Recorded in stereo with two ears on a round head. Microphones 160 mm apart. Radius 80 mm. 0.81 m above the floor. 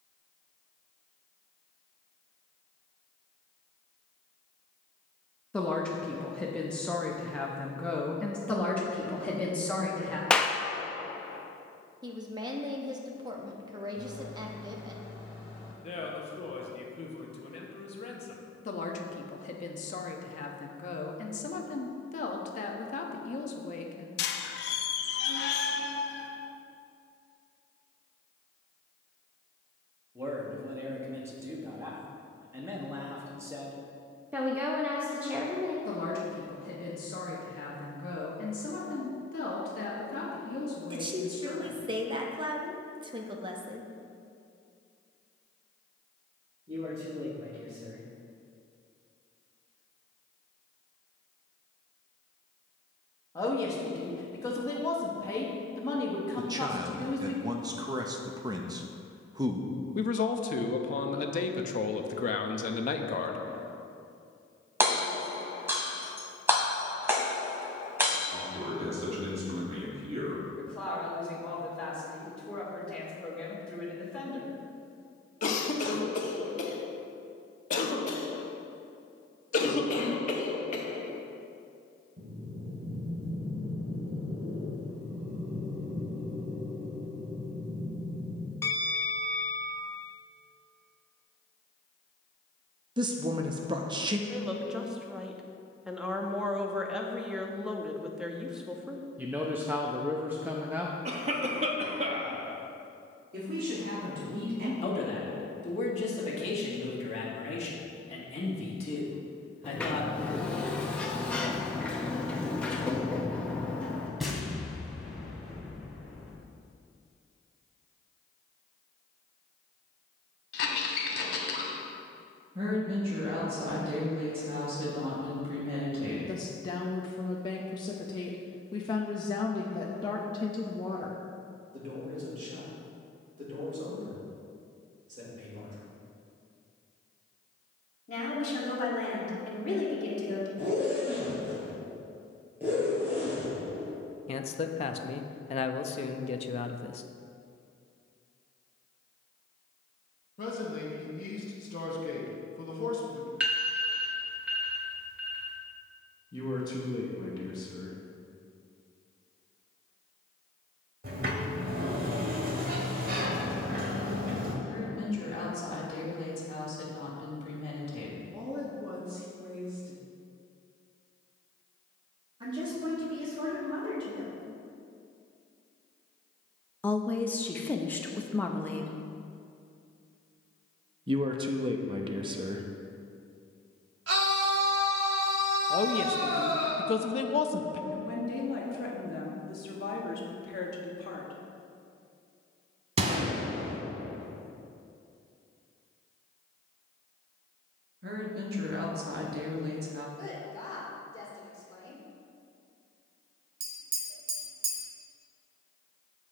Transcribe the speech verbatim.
The larger people had been sorry to have them go, and the larger people had been sorry to have. He was manly in his deportment, courageous and active, and now the floor is the equivalent to an emperor's ransom. The larger people had been sorry to have them go, and some of them felt that without the eels awake and word of what Eric meant to do got out, and men laughed and said, "Shall we go and ask the chairman?" The larger people had been sorry to have them go, and some of them felt that without the eels awake. Did she truly say that, Cloudy? Twinkled Leslie. You are too late, my dear sir. Oh yes, we did, because if it wasn't paid, the money would come to us. The child at once caressed the prince, who we resolved to upon a day patrol of the grounds and a night guard. Where did such an instrument may appear? Clara, losing all vivacity, tore up her dance program and threw it in the fender. This woman has brought shit. They look just right, and are moreover every year loaded with their useful fruit. You notice how the river's coming up? If we should happen to meet and out of that, the word justification moved her admiration, and envy too. I thought... Her adventure outside David's house had not been premeditated. Thus downward from a bank precipitate, we found resounding that dark-tinted water. The door isn't shut. The door's open, said Maynard. Now we shall go by land and really begin to go deep. Can't slip past me, and I will soon get you out of this. Presently, in East Stars Gate, for the horsemen. You are too late, my dear sir. Her adventure outside David's house had not been premeditated. All at once he raised. I'm just going to be a sort of mother to them. Always she finished with marmalade. You are too late, my dear sir. Oh yes, we do, because if they wasn't... When daylight threatened them, the survivors prepared to depart. Her adventure outside David's house. Good God, Destin exclaimed.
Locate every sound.
5.5 s a woman speaking: 5° left (ahead or behind), 0.6 m
8.5 s a woman speaking: 10° left (ahead or behind), 1.6 m
10.3 s a clap: 5° left (ahead or behind), 0.6 m
12.0 s a woman speaking: 25° right (ahead or behind), 0.8 m
13.9 s a microwave: 30° right (ahead or behind), 2.5 m
15.8 s a man speaking: 35° left (ahead or behind), 1.1 m
18.6 s a woman speaking: 45° left (ahead or behind), 0.9 m
24.2 s a squeak: 65° left (ahead or behind), 0.6 m
30.1 s a man speaking: 15° right (ahead or behind), 1.2 m
34.3 s a woman speaking: 10° right (ahead or behind), 0.6 m
35.9 s a woman speaking: 55° left (ahead or behind), 1.3 m
40.9 s a woman speaking: 30° right (ahead or behind), 0.8 m
46.7 s a man speaking: 35° right (ahead or behind), 1.8 m
53.4 s a woman speaking: 20° left (ahead or behind), 1.2 m
56.4 s a man speaking: 20° right (ahead or behind), 0.6 m
60.0 s a man speaking: 50° left (ahead or behind), 0.7 m
64.8 s hammering: 15° right (ahead or behind), 1.5 m
68.3 s a man speaking: 40° right (ahead or behind), 1.5 m
70.6 s a woman speaking: 5° left (ahead or behind), 2.5 m
75.4 s a cough: 50° left (ahead or behind), 1.4 m
82.2 s breathing: 45° right (ahead or behind), 1.0 m
88.6 s a bell: 15° left (ahead or behind), 1.2 m
93.0 s a woman speaking: 25° right (ahead or behind), 0.6 m
94.3 s a woman speaking: 5° right (ahead or behind), 0.8 m
99.2 s a man speaking: 10° right (ahead or behind), 0.5 m
101.0 s a cough: 40° right (ahead or behind), 1.0 m
103.3 s a woman speaking: 55° right (ahead or behind), 1.3 m
104.8 s a man speaking: 40° left (ahead or behind), 1.9 m
109.6 s a sliding door: 5° left (ahead or behind), 0.9 m
114.2 s an explosion: centre (ahead or behind), 1.9 m
120.5 s a squeak: 70° left (ahead or behind), 1.5 m
122.5 s a woman speaking: 35° right (ahead or behind), 1.5 m
126.3 s a woman speaking: 25° left (ahead or behind), 0.6 m
131.7 s a man speaking: 45° right (ahead or behind), 3 m
138.1 s a woman speaking: 45° left (ahead or behind), 2.0 m
140.6 s a zipper: 10° right (ahead or behind), 2.5 m
144.3 s a man speaking: 40° left (ahead or behind), 0.5 m
150.4 s a man speaking: 50° left (ahead or behind), 1.2 m
153.4 s an alarm: 10° right (ahead or behind), 2.0 m
156.3 s a man speaking: 25° left (ahead or behind), 1.2 m
161.0 s a sliding door: 55° right (ahead or behind), 1.1 m
164.7 s a woman speaking: 35° left (ahead or behind), 2.5 m
168.3 s a woman speaking: 15° right (ahead or behind), 1.2 m
172.4 s a woman speaking: 30° right (ahead or behind), 1.6 m
176.8 s a woman speaking: 10° left (ahead or behind), 0.5 m
181.1 s a man speaking: 30° right (ahead or behind), 0.6 m
184.1 s a scream: 80° right, 1.5 m
185.7 s a woman speaking: 35° left (ahead or behind), 0.5 m
187.9 s a woman speaking: 60° left (ahead or behind), 1.4 m
193.0 s a gunshot: 35° right (ahead or behind), 0.9 m
198.0 s a woman speaking: 60° right (ahead or behind), 1.3 m
200.2 s a woman speaking: 25° left (ahead or behind), 2.5 m
203.6 s tapping: 60° right (ahead or behind), 1.8 m